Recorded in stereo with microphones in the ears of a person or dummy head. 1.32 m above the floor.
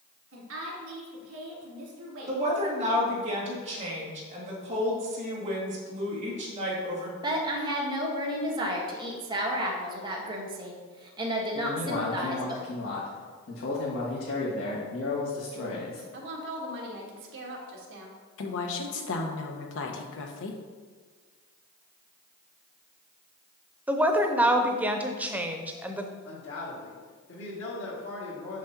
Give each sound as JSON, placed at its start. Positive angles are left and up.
{"t": 0.3, "sound": "a woman speaking", "side_deg": -75, "distance_m": 3.0}
{"t": 2.3, "sound": "a woman speaking", "side_deg": -35, "distance_m": 2.0}
{"t": 7.2, "sound": "a woman speaking", "side_deg": -25, "distance_m": 1.3}
{"t": 11.5, "sound": "a man speaking", "side_deg": 75, "distance_m": 1.5}
{"t": 16.1, "sound": "a woman speaking", "side_deg": -65, "distance_m": 1.4}
{"t": 18.4, "sound": "a woman speaking", "side_deg": 75, "distance_m": 1.2}
{"t": 23.9, "sound": "a woman speaking", "side_deg": -10, "distance_m": 0.6}
{"t": 26.2, "sound": "a man speaking", "side_deg": 75, "distance_m": 1.7}